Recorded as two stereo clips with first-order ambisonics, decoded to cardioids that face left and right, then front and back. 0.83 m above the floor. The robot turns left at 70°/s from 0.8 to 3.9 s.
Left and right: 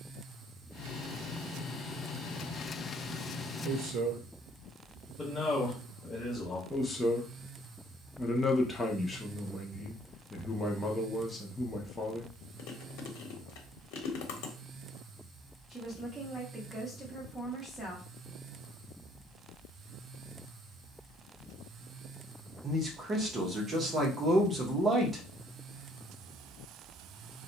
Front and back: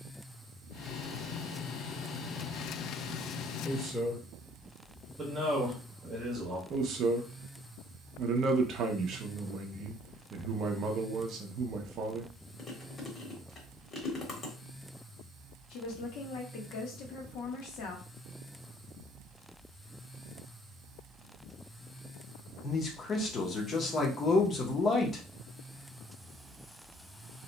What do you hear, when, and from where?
3.6 s a man speaking: 75° right, 0.6 m; by 4.2 s 95° right, 0.6 m
5.2 s a man speaking: 150° left, 1.1 m
6.7 s a man speaking: 175° left, 0.5 m
12.6 s chewing: 75° left, 0.9 m
15.7 s a woman speaking: 10° right, 0.8 m
22.6 s a man speaking: 40° right, 0.7 m